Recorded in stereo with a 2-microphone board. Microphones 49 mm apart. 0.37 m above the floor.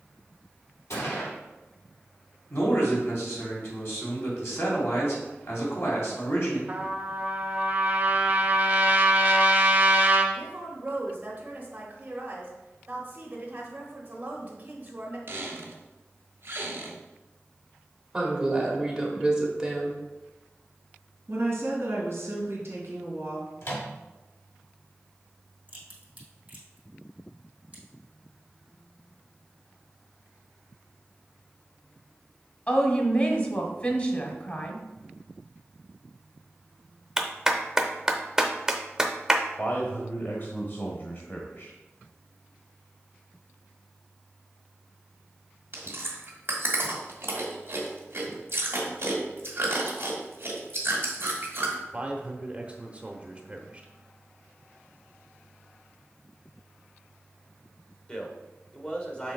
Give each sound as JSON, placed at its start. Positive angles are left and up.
{"t": 0.9, "sound": "a gunshot", "side_deg": 85, "distance_m": 3.0}
{"t": 2.5, "sound": "a man speaking", "side_deg": 60, "distance_m": 2.5}
{"t": 6.7, "sound": "a trumpet", "side_deg": -35, "distance_m": 0.9}
{"t": 10.3, "sound": "a woman speaking", "side_deg": -35, "distance_m": 1.2}
{"t": 15.3, "sound": "a squeak", "side_deg": -50, "distance_m": 1.6}
{"t": 18.1, "sound": "a woman speaking", "side_deg": -10, "distance_m": 1.6}
{"t": 21.3, "sound": "a woman speaking", "side_deg": -60, "distance_m": 1.7}
{"t": 23.6, "sound": "a microwave", "side_deg": 65, "distance_m": 1.6}
{"t": 25.7, "sound": "a crack", "side_deg": -30, "distance_m": 2.5}
{"t": 32.7, "sound": "a woman speaking", "side_deg": 35, "distance_m": 1.2}
{"t": 37.2, "sound": "a clap", "side_deg": -10, "distance_m": 0.6}
{"t": 39.6, "sound": "a man speaking", "side_deg": 45, "distance_m": 1.3}
{"t": 45.7, "sound": "chewing", "side_deg": -50, "distance_m": 1.7}
{"t": 51.9, "sound": "a man speaking", "side_deg": -25, "distance_m": 0.9}
{"t": 58.1, "sound": "a man speaking", "side_deg": 25, "distance_m": 1.1}